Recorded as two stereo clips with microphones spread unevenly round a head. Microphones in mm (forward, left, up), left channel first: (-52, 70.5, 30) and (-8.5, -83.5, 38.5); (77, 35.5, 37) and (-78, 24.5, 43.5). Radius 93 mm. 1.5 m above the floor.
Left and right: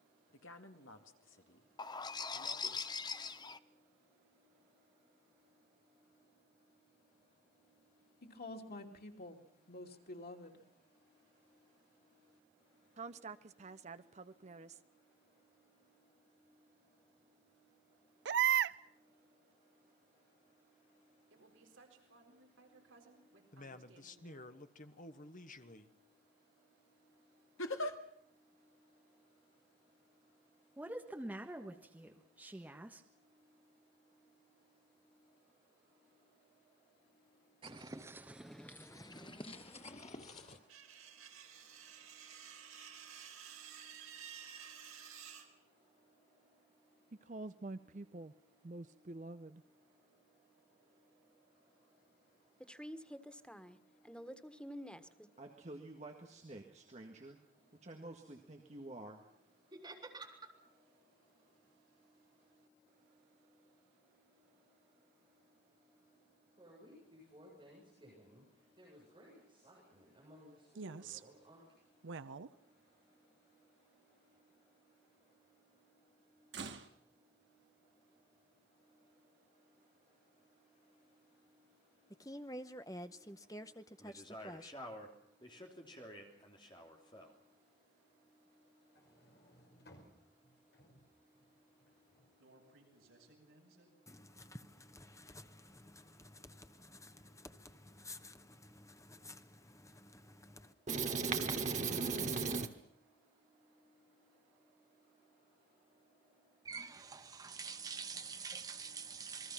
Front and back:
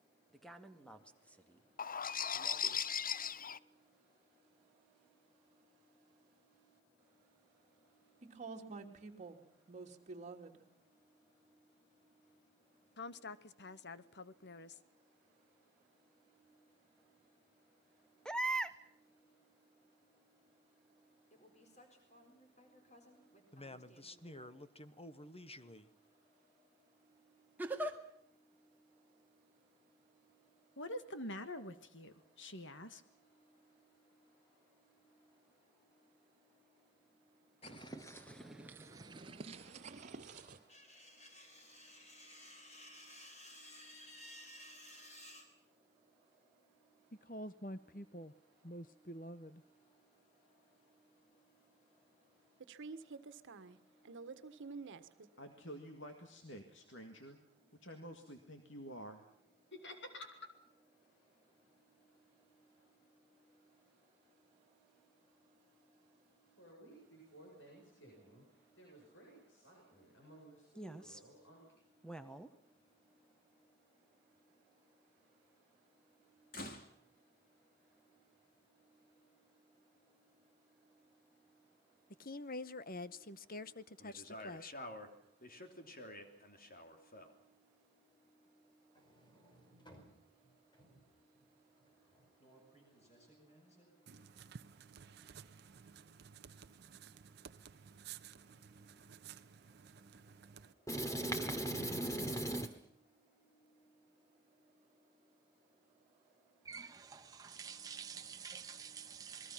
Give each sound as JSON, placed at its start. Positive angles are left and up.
{"t": 0.3, "sound": "a woman speaking", "azimuth_deg": 95, "distance_m": 1.9}
{"t": 1.8, "sound": "a bird", "azimuth_deg": 40, "distance_m": 0.6}
{"t": 8.2, "sound": "a woman speaking", "azimuth_deg": 135, "distance_m": 3.0}
{"t": 13.0, "sound": "a woman speaking", "azimuth_deg": -20, "distance_m": 0.9}
{"t": 18.2, "sound": "a baby crying", "azimuth_deg": -85, "distance_m": 0.5}
{"t": 21.3, "sound": "a woman speaking", "azimuth_deg": -50, "distance_m": 4.5}
{"t": 23.5, "sound": "a man speaking", "azimuth_deg": 60, "distance_m": 1.2}
{"t": 27.6, "sound": "a giggle", "azimuth_deg": 105, "distance_m": 2.0}
{"t": 30.8, "sound": "a woman speaking", "azimuth_deg": 5, "distance_m": 1.4}
{"t": 37.6, "sound": "footsteps", "azimuth_deg": -40, "distance_m": 1.7}
{"t": 40.7, "sound": "cutlery clinking", "azimuth_deg": -55, "distance_m": 3.5}
{"t": 47.1, "sound": "a woman speaking", "azimuth_deg": -35, "distance_m": 0.5}
{"t": 52.6, "sound": "a woman speaking", "azimuth_deg": -170, "distance_m": 1.5}
{"t": 55.4, "sound": "a man speaking", "azimuth_deg": -15, "distance_m": 1.8}
{"t": 59.7, "sound": "laughter", "azimuth_deg": -5, "distance_m": 4.0}
{"t": 66.6, "sound": "a woman speaking", "azimuth_deg": -10, "distance_m": 7.5}
{"t": 70.8, "sound": "a woman speaking", "azimuth_deg": -85, "distance_m": 0.8}
{"t": 76.5, "sound": "a door slam", "azimuth_deg": -40, "distance_m": 1.8}
{"t": 82.1, "sound": "a woman speaking", "azimuth_deg": 30, "distance_m": 0.7}
{"t": 84.0, "sound": "a man speaking", "azimuth_deg": 35, "distance_m": 3.0}
{"t": 89.0, "sound": "a sliding door", "azimuth_deg": 65, "distance_m": 5.0}
{"t": 92.4, "sound": "a man speaking", "azimuth_deg": -55, "distance_m": 8.5}
{"t": 94.1, "sound": "writing", "azimuth_deg": 180, "distance_m": 0.8}
{"t": 100.9, "sound": "writing", "azimuth_deg": -65, "distance_m": 1.3}
{"t": 106.7, "sound": "a running tap", "azimuth_deg": -120, "distance_m": 0.7}